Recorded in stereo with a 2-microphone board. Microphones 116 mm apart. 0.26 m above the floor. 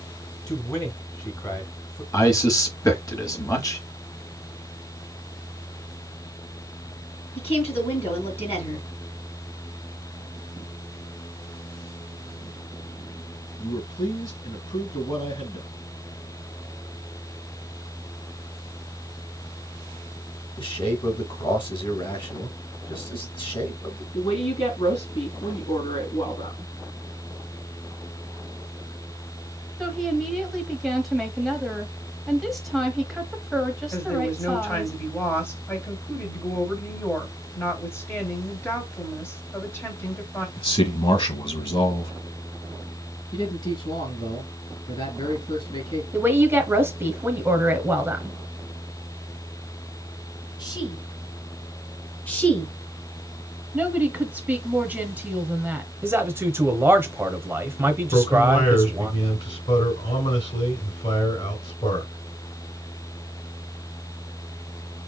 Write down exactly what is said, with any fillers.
To winning, she cried. For I suspected as much. He came to the window and looked in at her. You were pleased and approved of what I had done. The shape of the cross is irrational, just as the shape of the... The way you get roast beef when you order it well done. So he immediately began to make another, and this time he cut the fur just as the right size. As there was no time to be lost, I concluded to go over to New York, notwithstanding the doubtfulness of attempting to find... The city marshal was resolved. He didn't teach long, though, for that very first vacation. The way you get roast beef when you order it well done. She. She. Nobody could speak more genteel than that. His attitude to a large part of life might be described as one. Broken wires began to sputter ominously and fire out sparks.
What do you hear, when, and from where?
0.5 s a man speaking: 30° left (ahead or behind), 1.5 m
2.1 s a man speaking: 30° left (ahead or behind), 1.2 m
7.3 s a woman speaking: 60° left (ahead or behind), 3 m
13.6 s a man speaking: 40° left (ahead or behind), 2.5 m
20.6 s a man speaking: 45° left (ahead or behind), 1.8 m
24.1 s a woman speaking: 50° left (ahead or behind), 2.5 m
29.8 s a woman speaking: centre (ahead or behind), 1.2 m
33.9 s a woman speaking: 20° left (ahead or behind), 1.8 m
40.6 s a man speaking: 55° left (ahead or behind), 2 m
43.3 s a man speaking: 45° left (ahead or behind), 2.5 m
46.1 s a woman speaking: 20° right (ahead or behind), 1.1 m
50.6 s a woman speaking: 40° left (ahead or behind), 1.7 m
52.3 s a woman speaking: 15° left (ahead or behind), 1.3 m
53.7 s a woman speaking: 15° right (ahead or behind), 1.1 m
56.0 s a man speaking: 20° right (ahead or behind), 1.0 m
58.1 s a man speaking: 60° left (ahead or behind), 3 m